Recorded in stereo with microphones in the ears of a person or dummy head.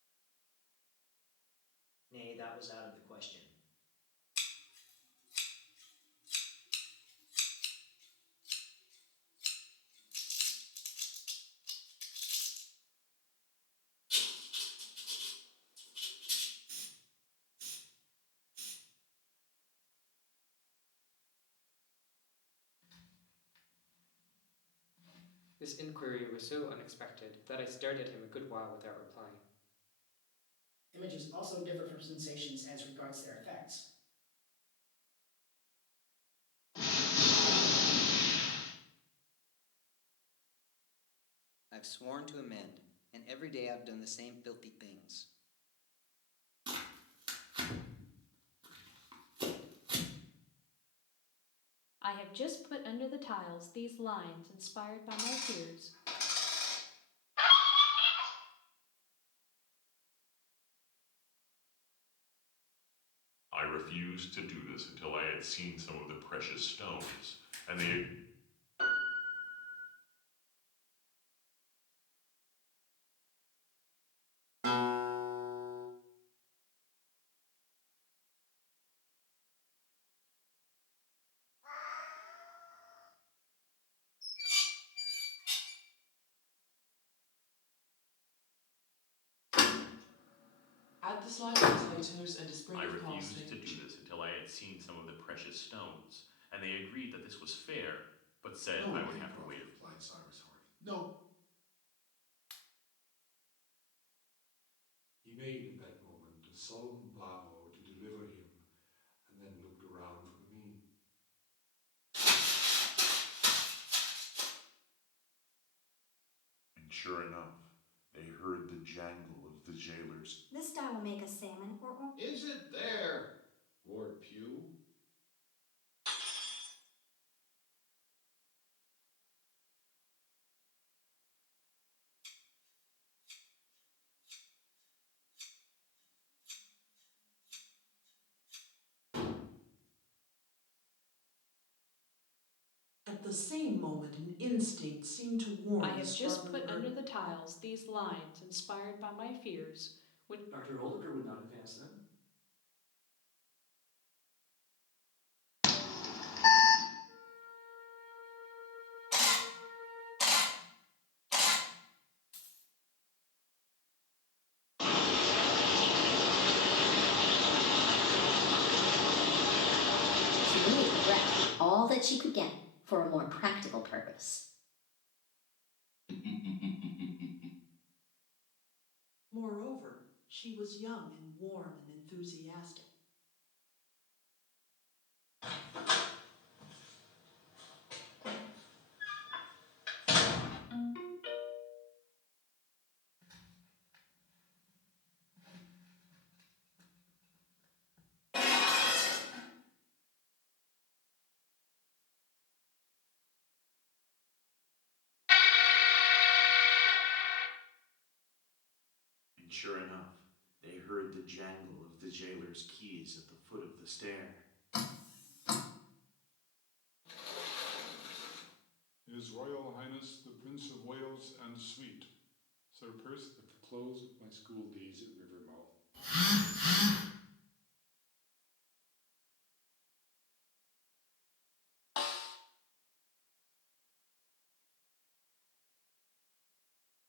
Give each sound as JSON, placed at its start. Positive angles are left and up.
{"t": 2.1, "sound": "a man speaking", "side_deg": 25, "distance_m": 2.0}
{"t": 4.4, "sound": "scissors", "side_deg": 50, "distance_m": 0.9}
{"t": 6.7, "sound": "scissors", "side_deg": 55, "distance_m": 1.2}
{"t": 10.1, "sound": "crumpling", "side_deg": 30, "distance_m": 0.6}
{"t": 14.1, "sound": "writing", "side_deg": 0, "distance_m": 1.4}
{"t": 16.7, "sound": "a hiss", "side_deg": -50, "distance_m": 0.7}
{"t": 22.8, "sound": "a squeak", "side_deg": 25, "distance_m": 1.2}
{"t": 25.6, "sound": "a man speaking", "side_deg": 45, "distance_m": 0.7}
{"t": 30.9, "sound": "a man speaking", "side_deg": -45, "distance_m": 1.7}
{"t": 36.8, "sound": "an explosion", "side_deg": 25, "distance_m": 1.5}
{"t": 41.7, "sound": "a man speaking", "side_deg": 55, "distance_m": 0.5}
{"t": 46.7, "sound": "tearing paper", "side_deg": -20, "distance_m": 0.8}
{"t": 52.0, "sound": "a woman speaking", "side_deg": 45, "distance_m": 0.7}
{"t": 55.1, "sound": "a dropped coin", "side_deg": 25, "distance_m": 1.9}
{"t": 57.4, "sound": "a scream", "side_deg": 35, "distance_m": 1.4}
{"t": 63.5, "sound": "a man speaking", "side_deg": 60, "distance_m": 1.4}
{"t": 67.0, "sound": "tearing paper", "side_deg": -35, "distance_m": 0.7}
{"t": 68.8, "sound": "a piano", "side_deg": -35, "distance_m": 1.3}
{"t": 74.6, "sound": "a guitar", "side_deg": -45, "distance_m": 0.7}
{"t": 81.6, "sound": "a cat meowing", "side_deg": 40, "distance_m": 1.1}
{"t": 84.2, "sound": "dishes clattering", "side_deg": 25, "distance_m": 2.0}
{"t": 89.5, "sound": "a door slam", "side_deg": 60, "distance_m": 0.9}
{"t": 91.0, "sound": "a woman speaking", "side_deg": 65, "distance_m": 1.3}
{"t": 92.7, "sound": "a man speaking", "side_deg": 70, "distance_m": 0.9}
{"t": 98.8, "sound": "a man speaking", "side_deg": -55, "distance_m": 1.1}
{"t": 102.5, "sound": "a pop", "side_deg": 10, "distance_m": 0.8}
{"t": 105.2, "sound": "a man speaking", "side_deg": -20, "distance_m": 2.0}
{"t": 112.1, "sound": "crumpling", "side_deg": -25, "distance_m": 2.0}
{"t": 116.8, "sound": "a man speaking", "side_deg": 35, "distance_m": 0.7}
{"t": 120.5, "sound": "a woman speaking", "side_deg": 55, "distance_m": 0.8}
{"t": 122.2, "sound": "a man speaking", "side_deg": 35, "distance_m": 1.4}
{"t": 126.0, "sound": "cutlery clinking", "side_deg": -25, "distance_m": 2.0}
{"t": 132.2, "sound": "scissors", "side_deg": -25, "distance_m": 1.9}
{"t": 139.1, "sound": "a gunshot", "side_deg": -65, "distance_m": 1.4}
{"t": 143.1, "sound": "a woman speaking", "side_deg": -60, "distance_m": 0.8}
{"t": 145.8, "sound": "a woman speaking", "side_deg": 45, "distance_m": 0.9}
{"t": 150.5, "sound": "a man speaking", "side_deg": -40, "distance_m": 1.8}
{"t": 155.6, "sound": "an alarm", "side_deg": 20, "distance_m": 0.7}
{"t": 157.1, "sound": "a flute", "side_deg": -70, "distance_m": 1.9}
{"t": 159.1, "sound": "a camera shutter", "side_deg": 5, "distance_m": 0.9}
{"t": 162.3, "sound": "a dropped coin", "side_deg": 45, "distance_m": 1.4}
{"t": 164.8, "sound": "boiling", "side_deg": 0, "distance_m": 1.4}
{"t": 170.5, "sound": "a woman speaking", "side_deg": 65, "distance_m": 0.6}
{"t": 176.1, "sound": "laughter", "side_deg": 45, "distance_m": 1.5}
{"t": 179.3, "sound": "a woman speaking", "side_deg": 40, "distance_m": 1.7}
{"t": 185.4, "sound": "a dog barking", "side_deg": 10, "distance_m": 1.3}
{"t": 190.7, "sound": "a ringtone", "side_deg": 50, "distance_m": 1.4}
{"t": 193.2, "sound": "a squeak", "side_deg": -10, "distance_m": 0.6}
{"t": 198.3, "sound": "dishes clattering", "side_deg": 0, "distance_m": 0.7}
{"t": 205.3, "sound": "an alarm", "side_deg": 45, "distance_m": 0.5}
{"t": 209.4, "sound": "a man speaking", "side_deg": -70, "distance_m": 0.9}
{"t": 214.7, "sound": "dripping", "side_deg": 60, "distance_m": 1.3}
{"t": 217.1, "sound": "a sliding door", "side_deg": 30, "distance_m": 0.7}
{"t": 219.1, "sound": "a man speaking", "side_deg": 40, "distance_m": 0.7}
{"t": 223.4, "sound": "a man speaking", "side_deg": -40, "distance_m": 0.5}
{"t": 225.9, "sound": "a phone buzzing", "side_deg": -50, "distance_m": 1.4}
{"t": 232.0, "sound": "a snare drum", "side_deg": 60, "distance_m": 0.6}